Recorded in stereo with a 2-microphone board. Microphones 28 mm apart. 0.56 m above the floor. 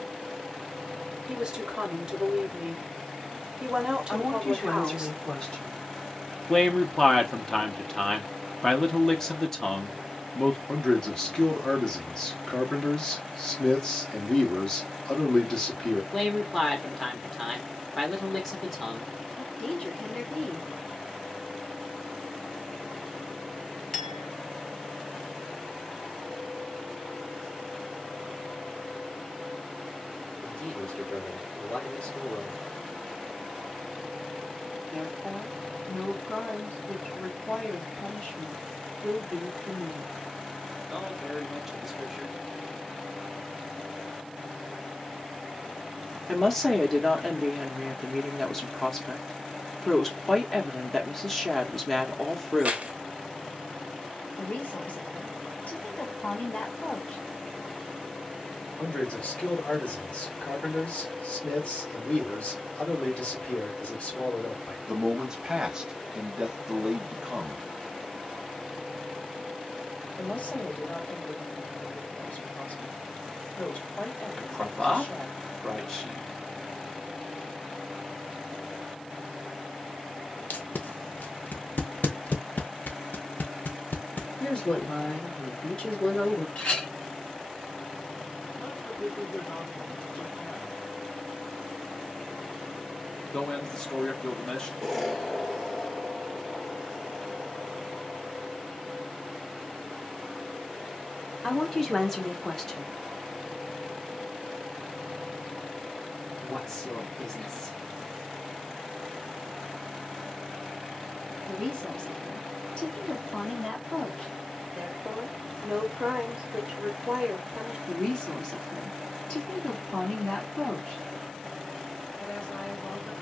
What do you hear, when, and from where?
1.3 s a woman speaking: 25° right (ahead or behind), 0.8 m
4.1 s a woman speaking: 30° left (ahead or behind), 1.4 m
6.5 s a man speaking: 20° left (ahead or behind), 0.6 m
10.7 s a man speaking: 30° left (ahead or behind), 0.9 m
16.1 s a man speaking: 15° left (ahead or behind), 0.9 m
19.4 s a woman speaking: 35° left (ahead or behind), 1.2 m
23.9 s a clink: 15° left (ahead or behind), 0.9 m
30.4 s a man speaking: 40° left (ahead or behind), 2.0 m
34.9 s a woman speaking: 40° left (ahead or behind), 1.7 m
40.9 s a man speaking: centre (ahead or behind), 1.0 m
46.3 s a woman speaking: 10° left (ahead or behind), 0.8 m
52.6 s keys jangling: 45° right (ahead or behind), 0.5 m
54.4 s a woman speaking: 60° left (ahead or behind), 1.4 m
58.8 s a man speaking: 50° left (ahead or behind), 1.8 m
64.9 s a man speaking: 25° right (ahead or behind), 0.8 m
70.2 s a woman speaking: 60° left (ahead or behind), 1.7 m
74.4 s a man speaking: 20° left (ahead or behind), 1.3 m
80.5 s tape being pulled: 85° left, 0.5 m
84.4 s a woman speaking: 45° left (ahead or behind), 1.8 m
86.5 s a clink: 40° left (ahead or behind), 1.0 m
88.6 s a man speaking: 50° left (ahead or behind), 2 m
93.3 s a man speaking: 30° left (ahead or behind), 0.7 m
94.8 s an explosion: 10° left (ahead or behind), 0.7 m
101.4 s a woman speaking: 15° left (ahead or behind), 0.8 m
106.4 s a man speaking: 20° left (ahead or behind), 0.8 m
111.5 s a woman speaking: 35° left (ahead or behind), 1.2 m
114.8 s a woman speaking: 20° right (ahead or behind), 0.8 m
117.9 s a woman speaking: 30° left (ahead or behind), 1.7 m
122.2 s a woman speaking: 35° left (ahead or behind), 1.4 m